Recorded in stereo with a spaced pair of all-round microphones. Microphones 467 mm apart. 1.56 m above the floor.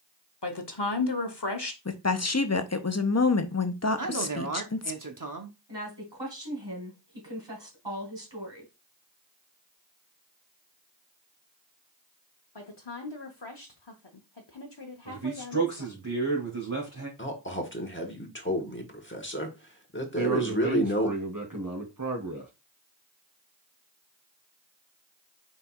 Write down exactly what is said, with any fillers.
By the time they were refreshed... With Bathsheba, it was a moment when thought was speech. I know there aren't, answered Tom. And as they questioned him, he confessed all his story. By the time the refreshed Puffin had penetrated halfway down... If he strokes his beard with his left hand... How often have you told me, Professor, that there, there is really no... of economic progress.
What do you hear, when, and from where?
0.4 s a woman speaking: 60° left (ahead or behind), 0.9 m
1.9 s a woman speaking: 35° left (ahead or behind), 0.6 m
4.0 s a man speaking: 45° right (ahead or behind), 0.9 m
5.7 s a woman speaking: 60° right (ahead or behind), 3 m
12.6 s a woman speaking: 65° left (ahead or behind), 0.9 m
15.1 s a man speaking: 40° right (ahead or behind), 2.5 m
17.2 s a man speaking: 25° left (ahead or behind), 1.2 m
20.1 s a man speaking: 45° right (ahead or behind), 2.5 m